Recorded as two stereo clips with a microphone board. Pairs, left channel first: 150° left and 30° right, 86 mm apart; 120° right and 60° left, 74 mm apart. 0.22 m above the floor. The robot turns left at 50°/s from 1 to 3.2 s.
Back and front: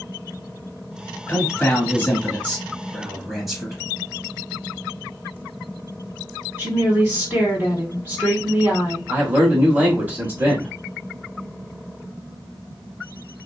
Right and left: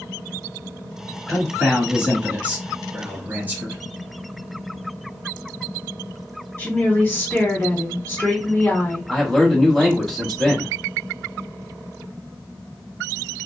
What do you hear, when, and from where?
1.3 s a man speaking: 155° left, 1.4 m; by 3.8 s 55° left, 1.4 m
6.6 s a woman speaking: 80° right, 2.0 m
9.1 s a man speaking: 40° right, 1.0 m